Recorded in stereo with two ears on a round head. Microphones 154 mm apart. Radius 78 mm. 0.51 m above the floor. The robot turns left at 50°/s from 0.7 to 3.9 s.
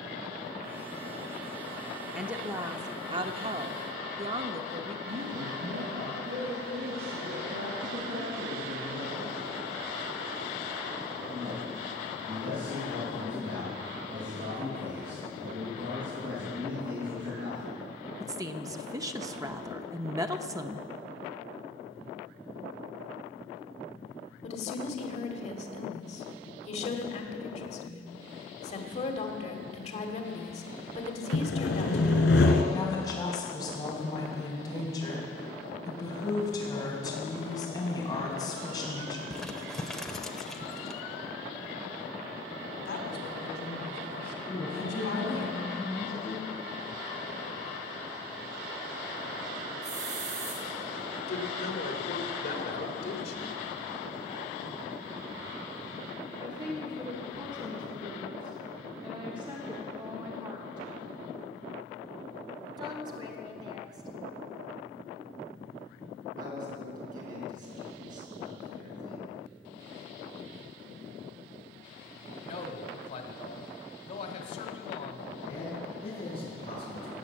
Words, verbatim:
And at last, out of hell, the onlooker with you. Blessing up unto God, as God prays, but it requires the rest of anything for nothing. It seems vicious, rather, and meddlesome. But as soon as he heard of his illness, he showed an active interest in him, sent for a doctor, and tried remedies, but the disease turned out to be now that Jasper's health might be in danger, it behooved her to use any arts which nature. Did you have it? Didn't know I pointed that out, didn't you? I think you could have proposed to me, and I accepted it with all my heart. Dawn was greatly embarrassed. I wasn't going to give in to such a peaceful and fair thing. No, replied the dog, though I have served you long. And it is possible.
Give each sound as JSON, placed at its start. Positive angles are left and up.
{"t": 2.1, "sound": "a woman speaking", "azimuth_deg": -5, "distance_m": 0.8}
{"t": 5.1, "sound": "a woman speaking", "side_deg": -65, "distance_m": 5.0}
{"t": 11.3, "sound": "a man speaking", "side_deg": -55, "distance_m": 5.5}
{"t": 18.2, "sound": "a woman speaking", "side_deg": -20, "distance_m": 0.6}
{"t": 24.4, "sound": "a woman speaking", "side_deg": 40, "distance_m": 1.6}
{"t": 31.3, "sound": "sawing", "side_deg": 75, "distance_m": 2.5}
{"t": 32.7, "sound": "a woman speaking", "side_deg": 20, "distance_m": 4.5}
{"t": 39.3, "sound": "crumpling", "side_deg": 0, "distance_m": 0.9}
{"t": 42.9, "sound": "a woman speaking", "side_deg": 70, "distance_m": 4.0}
{"t": 44.5, "sound": "a woman speaking", "side_deg": 5, "distance_m": 5.0}
{"t": 49.8, "sound": "a hiss", "side_deg": -45, "distance_m": 3.5}
{"t": 51.3, "sound": "a woman speaking", "side_deg": 60, "distance_m": 2.0}
{"t": 56.4, "sound": "a woman speaking", "side_deg": -25, "distance_m": 1.5}
{"t": 62.8, "sound": "a woman speaking", "side_deg": -25, "distance_m": 2.0}
{"t": 66.4, "sound": "a man speaking", "side_deg": -50, "distance_m": 5.0}
{"t": 72.4, "sound": "a man speaking", "side_deg": 45, "distance_m": 1.5}
{"t": 75.4, "sound": "a man speaking", "side_deg": 30, "distance_m": 6.0}